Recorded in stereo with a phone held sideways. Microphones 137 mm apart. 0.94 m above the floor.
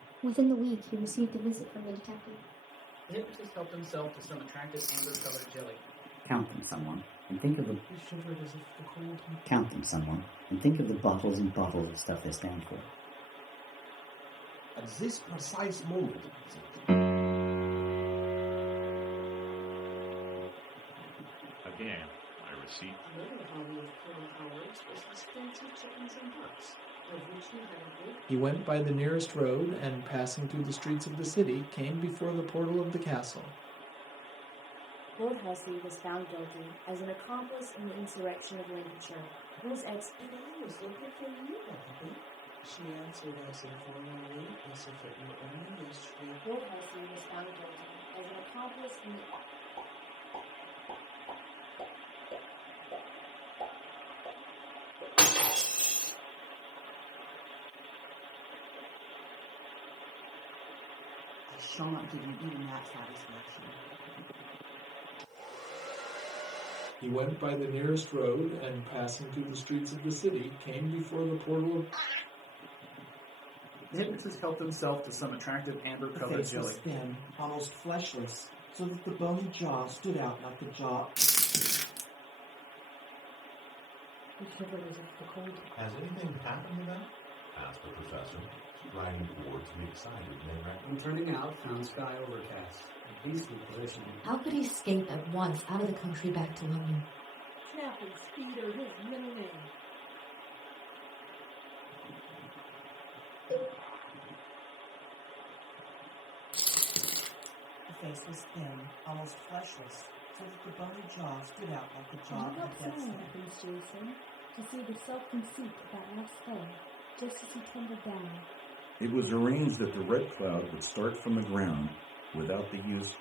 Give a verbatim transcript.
Within the week, he received a visit from the detective. The hypnotist helped himself to some attractive amber-colored jelly. Counting someone, and think of the... He shivered as if the cold... Counting someone, and think of the bottles and bottles of stuff they stand for. At this precise moment... Again, my receipt. I wonder how we have put on our this expensive chickens and ducks. He went by the nearest road, and passing through the streets of the city, came before the portal of the castle. Lord Helsey was found guilty as an accomplice in the insurrection of Lincolnshire. His ex... I was looking for you, Bobby. She answered as informally as if it were only yesterday. Lord Helsey was found guilty as an accomplice in the... I shall not give you even that satisfaction. He went by the nearest road, and passing through the streets of the city, came before the portal of... The hypnotist helped himself to some attractive amber-colored jelly. The face was thin, almost fleshless, so that the bony jaw stood out like the jaw... He shivered as if the cold... Has anything happened to that? Asked the professor, riding towards the excited Mayrack. I'm turning out, found sky overcast. A beastly position. How could he escape at once out of the country back to London? Snapping Speed are his middle name. The face was thin, almost fleshless, so that the bony jaw stood out like the jaw of a death's head. Jason, to see the self-conceit of that left skull, just as he tumbled down. It was arranged that the red cloud would start from the ground without the use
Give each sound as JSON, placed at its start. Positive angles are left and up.
{"t": 0.2, "sound": "a woman speaking", "side_deg": -40, "distance_m": 0.5}
{"t": 3.1, "sound": "a man speaking", "side_deg": 5, "distance_m": 2.0}
{"t": 4.8, "sound": "a crack", "side_deg": 30, "distance_m": 1.2}
{"t": 6.2, "sound": "a man speaking", "side_deg": -15, "distance_m": 0.8}
{"t": 7.9, "sound": "a woman speaking", "side_deg": 0, "distance_m": 1.8}
{"t": 9.5, "sound": "a man speaking", "side_deg": 65, "distance_m": 0.6}
{"t": 14.8, "sound": "a man speaking", "side_deg": 30, "distance_m": 0.9}
{"t": 16.9, "sound": "a piano", "side_deg": -5, "distance_m": 1.1}
{"t": 21.6, "sound": "a man speaking", "side_deg": -10, "distance_m": 0.7}
{"t": 23.0, "sound": "a woman speaking", "side_deg": 5, "distance_m": 1.8}
{"t": 28.3, "sound": "a man speaking", "side_deg": 5, "distance_m": 0.7}
{"t": 35.2, "sound": "a woman speaking", "side_deg": 20, "distance_m": 1.3}
{"t": 40.2, "sound": "a woman speaking", "side_deg": 0, "distance_m": 2.0}
{"t": 46.4, "sound": "a woman speaking", "side_deg": 35, "distance_m": 2.5}
{"t": 49.3, "sound": "a pop", "side_deg": -35, "distance_m": 1.5}
{"t": 55.2, "sound": "breaking glass", "side_deg": 5, "distance_m": 1.7}
{"t": 61.5, "sound": "a woman speaking", "side_deg": -25, "distance_m": 0.9}
{"t": 65.2, "sound": "a hair dryer", "side_deg": 0, "distance_m": 1.9}
{"t": 67.0, "sound": "a man speaking", "side_deg": -45, "distance_m": 1.9}
{"t": 71.9, "sound": "laughter", "side_deg": -30, "distance_m": 1.4}
{"t": 73.9, "sound": "a man speaking", "side_deg": 20, "distance_m": 1.1}
{"t": 76.2, "sound": "a man speaking", "side_deg": 45, "distance_m": 1.1}
{"t": 81.2, "sound": "a crack", "side_deg": 0, "distance_m": 1.2}
{"t": 84.4, "sound": "a woman speaking", "side_deg": -15, "distance_m": 1.4}
{"t": 85.8, "sound": "a man speaking", "side_deg": 30, "distance_m": 2.0}
{"t": 90.8, "sound": "a man speaking", "side_deg": -25, "distance_m": 2.0}
{"t": 94.2, "sound": "a woman speaking", "side_deg": -5, "distance_m": 1.7}
{"t": 97.7, "sound": "a woman speaking", "side_deg": -15, "distance_m": 1.2}
{"t": 103.5, "sound": "a cowbell", "side_deg": 15, "distance_m": 1.8}
{"t": 106.5, "sound": "a crack", "side_deg": 40, "distance_m": 0.7}
{"t": 107.9, "sound": "a man speaking", "side_deg": 20, "distance_m": 2.0}
{"t": 112.3, "sound": "a woman speaking", "side_deg": 35, "distance_m": 0.7}
{"t": 119.0, "sound": "a man speaking", "side_deg": 20, "distance_m": 0.8}